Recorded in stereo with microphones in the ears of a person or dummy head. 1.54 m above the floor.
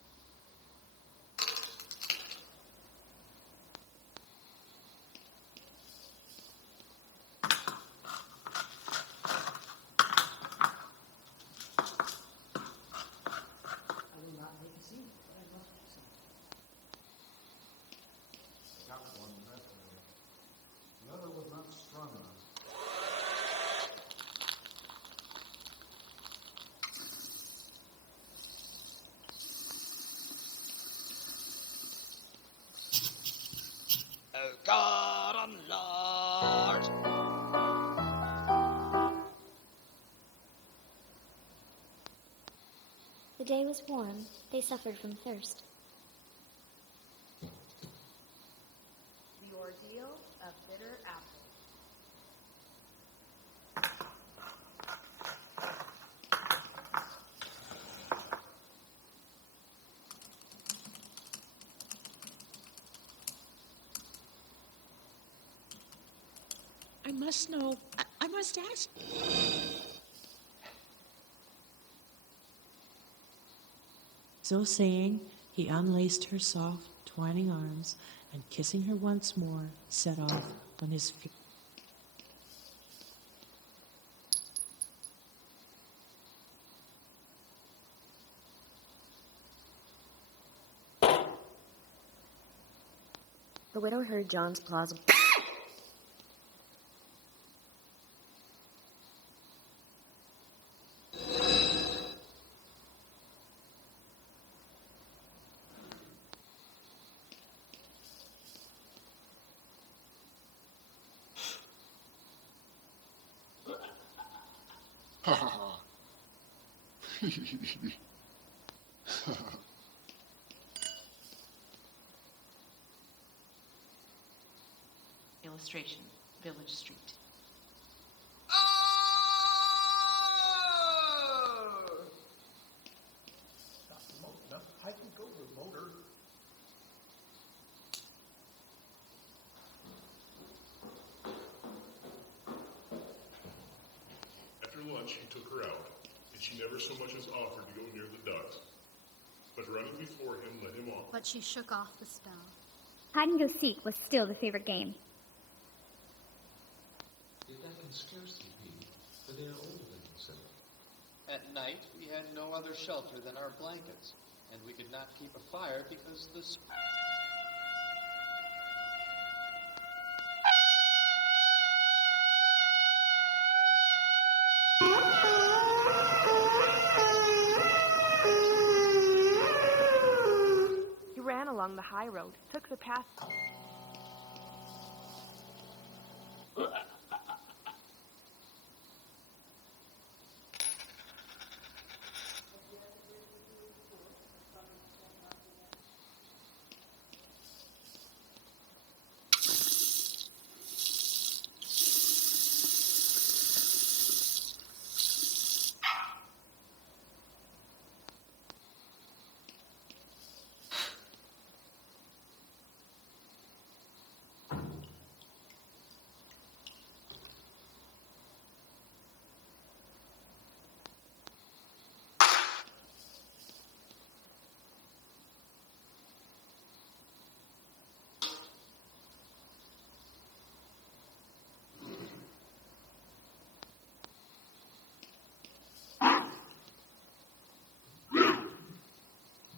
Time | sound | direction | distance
1.4 | a crack | 55° left (ahead or behind) | 6.5 m
7.4 | scissors | 75° left (ahead or behind) | 1.1 m
14.1 | a man speaking | 50° left (ahead or behind) | 4 m
18.8 | a man speaking | 20° left (ahead or behind) | 7.5 m
22.6 | a hair dryer | 35° right (ahead or behind) | 2.5 m
24.0 | crumpling | 30° right (ahead or behind) | 0.6 m
26.8 | a running tap | 25° left (ahead or behind) | 1.8 m
32.9 | writing | 25° right (ahead or behind) | 1.8 m
34.3 | singing | 30° left (ahead or behind) | 0.7 m
36.4 | a piano | 30° left (ahead or behind) | 3.5 m
43.4 | a woman speaking | 30° right (ahead or behind) | 0.7 m
47.4 | a squeak | 60° left (ahead or behind) | 4 m
49.4 | a woman speaking | 20° left (ahead or behind) | 2.5 m
53.8 | scissors | 15° right (ahead or behind) | 0.7 m
57.4 | a drawer | 70° left (ahead or behind) | 4.5 m
60.1 | typing on a keyboard | 50° left (ahead or behind) | 1.3 m
67.0 | a woman speaking | 60° right (ahead or behind) | 0.6 m
69.0 | a whoosh | 45° right (ahead or behind) | 0.8 m
70.6 | whispering | 5° left (ahead or behind) | 1.9 m
74.4 | a woman speaking | 70° right (ahead or behind) | 0.6 m
80.3 | a door slam | 15° left (ahead or behind) | 5.5 m
84.3 | a clink | 65° right (ahead or behind) | 1.5 m
91.0 | knocking | 35° left (ahead or behind) | 0.6 m
93.7 | a woman speaking | 20° right (ahead or behind) | 0.6 m
95.1 | a drill | 55° right (ahead or behind) | 1.4 m
101.1 | a whoosh | 55° left (ahead or behind) | 2.5 m
105.6 | a drawer | 80° left | 5 m
111.4 | breathing | 40° left (ahead or behind) | 1.8 m
113.7 | laughter | 35° left (ahead or behind) | 3 m
115.2 | laughter | 50° right (ahead or behind) | 0.6 m
120.8 | a clink | 45° right (ahead or behind) | 1.0 m
125.4 | a woman speaking | 5° left (ahead or behind) | 2.5 m
128.5 | a scream | 60° left (ahead or behind) | 2.5 m
133.9 | a man speaking | 15° left (ahead or behind) | 6 m
137.9 | a finger snap | 35° left (ahead or behind) | 1.6 m
139.6 | footsteps | 70° left (ahead or behind) | 6.5 m
144.6 | a man speaking | 60° left (ahead or behind) | 5 m
151.1 | a woman speaking | 80° right | 0.9 m
153.1 | a woman speaking | 10° left (ahead or behind) | 0.5 m
157.5 | a man speaking | 30° left (ahead or behind) | 7.5 m
161.3 | a man speaking | 25° left (ahead or behind) | 3 m
166.7 | a trumpet | 35° left (ahead or behind) | 3.5 m
170.4 | a trumpet | 40° right (ahead or behind) | 0.7 m
174.8 | a squeak | 20° right (ahead or behind) | 2 m
181.2 | a woman speaking | 5° right (ahead or behind) | 0.5 m
183.2 | a microwave | 25° left (ahead or behind) | 1.0 m
186.6 | laughter | 35° left (ahead or behind) | 0.9 m
190.5 | a dropped coin | 50° left (ahead or behind) | 1.3 m
192.5 | a woman speaking | 20° left (ahead or behind) | 4.5 m
199.3 | a running tap | 35° right (ahead or behind) | 0.7 m
205.8 | a dog barking | 5° right (ahead or behind) | 6.5 m
210.7 | breathing | centre (ahead or behind) | 1.8 m
214.5 | dripping | 80° left | 3 m
217.1 | tapping | 20° right (ahead or behind) | 6.5 m
222.2 | a clap | 55° left (ahead or behind) | 0.7 m
228.2 | a snare drum | 75° left (ahead or behind) | 7 m
231.7 | a drawer | 25° left (ahead or behind) | 5 m
236.0 | a whoosh | 15° left (ahead or behind) | 0.9 m